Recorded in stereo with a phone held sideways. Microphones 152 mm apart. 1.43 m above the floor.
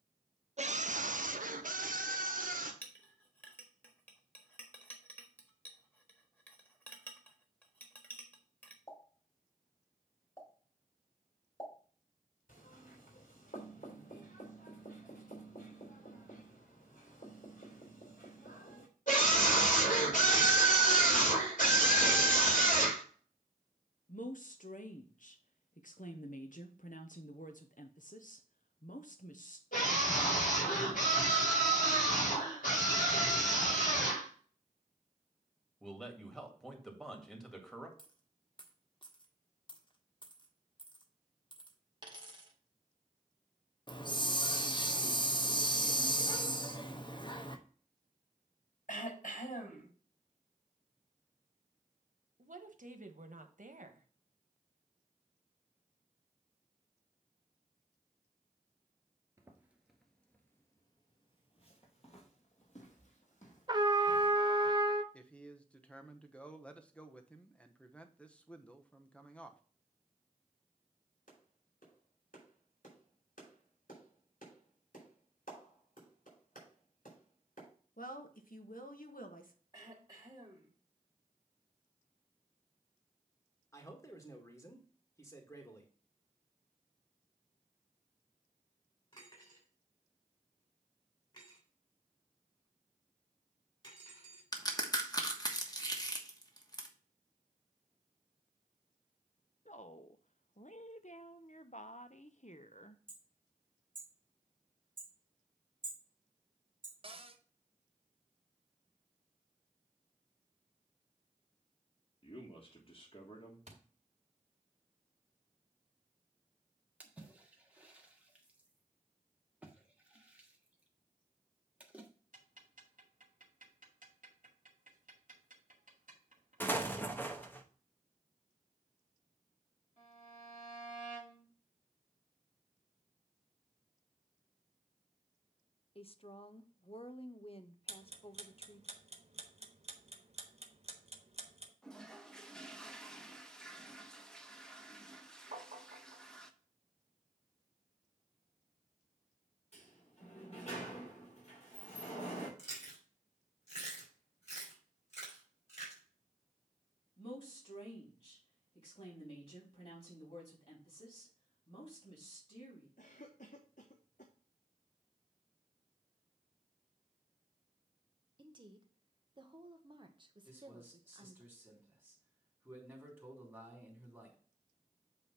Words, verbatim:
Most strange, exclaimed the Major, pronouncing the words with emphasis. Most mysterious. We'll let you help point the bunch into the correct... What if David were not there? If he is determined to go, let us go with him and prevent this swindle from coming off. Well, if you will, you will, I... I hope there is no reason, he said gravely. Oh, lay down your body here. You must have discovered him. A strong, whirling wind passed over the tree. Most strange, exclaimed the Major, pronouncing the words with emphasis. Most mysterious. Indeed, the whole of March was this filled. This was Sister Simpes, who had never told a lie in her life.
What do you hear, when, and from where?
0.6 s a scream: 55° right (ahead or behind), 0.7 m; by 2.7 s 75° right (ahead or behind), 1.6 m
2.8 s a clink: 10° left (ahead or behind), 1.5 m
8.9 s a pop: 20° left (ahead or behind), 1.8 m
12.5 s knocking: 75° left (ahead or behind), 2.5 m
19.1 s a scream: 70° left (ahead or behind), 4 m
24.1 s a woman speaking: 70° left (ahead or behind), 0.8 m
29.7 s a scream: 75° left (ahead or behind), 3.5 m
35.8 s a man speaking: centre (ahead or behind), 2 m
38.0 s a dropped coin: 35° left (ahead or behind), 1.3 m
42.0 s a dropped coin: 35° right (ahead or behind), 1.7 m
43.9 s a hiss: 35° left (ahead or behind), 0.9 m
48.9 s throat clearing: 65° left (ahead or behind), 5.5 m
52.4 s a woman speaking: 70° right (ahead or behind), 1.2 m
59.4 s footsteps: 20° right (ahead or behind), 1.4 m; by 64.7 s 65° left (ahead or behind), 4.5 m
63.7 s a trumpet: 30° right (ahead or behind), 0.6 m
65.1 s a man speaking: 10° left (ahead or behind), 1.0 m
71.3 s a clap: 75° left (ahead or behind), 4.5 m
78.0 s a woman speaking: 80° left, 1.3 m
79.7 s throat clearing: 25° right (ahead or behind), 2.5 m
83.7 s a man speaking: 20° left (ahead or behind), 1.6 m
89.1 s cutlery clinking: 35° left (ahead or behind), 3 m
94.5 s a crack: 25° left (ahead or behind), 1.2 m
99.7 s a woman speaking: 60° left (ahead or behind), 0.7 m
103.1 s hammering: 75° right (ahead or behind), 2.0 m
107.0 s a cupboard door: 40° right (ahead or behind), 0.8 m
112.2 s a man speaking: 40° left (ahead or behind), 1.4 m
113.7 s a thud: 50° right (ahead or behind), 2.5 m
117.0 s a splash: 10° right (ahead or behind), 1.4 m
122.3 s ticking: 70° right (ahead or behind), 2 m
126.6 s an explosion: 15° left (ahead or behind), 0.9 m
130.0 s a violin: 60° left (ahead or behind), 3.5 m
135.9 s a woman speaking: 45° left (ahead or behind), 0.7 m
137.9 s ticking: 50° right (ahead or behind), 1.1 m
141.8 s a toilet flushing: 5° left (ahead or behind), 0.8 m
145.5 s tapping: 70° right (ahead or behind), 2.5 m
149.7 s a sliding door: 50° left (ahead or behind), 3.5 m
152.6 s chewing: 55° left (ahead or behind), 4 m
157.2 s a woman speaking: 45° left (ahead or behind), 5 m
163.0 s a cough: 70° left (ahead or behind), 0.9 m
168.4 s a woman speaking: 35° right (ahead or behind), 1.3 m
170.4 s a man speaking: 15° right (ahead or behind), 3 m